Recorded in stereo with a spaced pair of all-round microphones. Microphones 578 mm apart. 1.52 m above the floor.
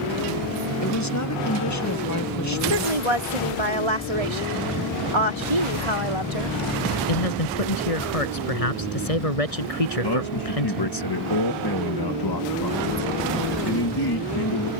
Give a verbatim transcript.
It was not a condition of life for sure. She certainly was singing by a laceration. Ah, she knew how I loved her. It has been put into your hearts, perhaps, to save a wretched creature from repentance.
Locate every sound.
0.8 s a woman speaking: 30° left (ahead or behind)
2.5 s a woman speaking: 75° right (ahead or behind)
7.1 s a man speaking: 75° left (ahead or behind)
10.0 s a man speaking: 40° left (ahead or behind)